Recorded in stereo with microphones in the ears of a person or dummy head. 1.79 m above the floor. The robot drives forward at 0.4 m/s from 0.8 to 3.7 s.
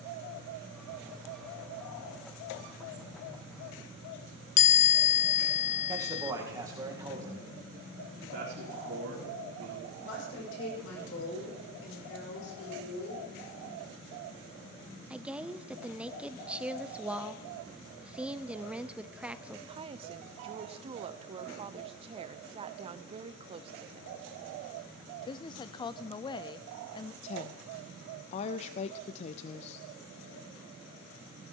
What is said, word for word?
Catch the boy, Casper, and hold him. Basket four. Must I take my gold and arrows from you? I gazed at the naked, cheerless wall, seamed and rent with cracks. Hyacinth drew a stool up to her father's chair and sat down very close to him. Business had called him away, and ten. Irish baked potatoes.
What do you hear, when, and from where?
4.6 s a chime: 45° left (ahead or behind), 0.8 m
5.9 s a man speaking: 20° right (ahead or behind), 2.5 m
8.2 s a man speaking: 55° right (ahead or behind), 4 m
10.0 s a woman speaking: 80° left, 6 m
15.1 s a woman speaking: centre (ahead or behind), 0.7 m
19.7 s a woman speaking: 30° right (ahead or behind), 0.6 m
25.3 s a woman speaking: 25° left (ahead or behind), 0.6 m
27.2 s a woman speaking: 40° left (ahead or behind), 0.5 m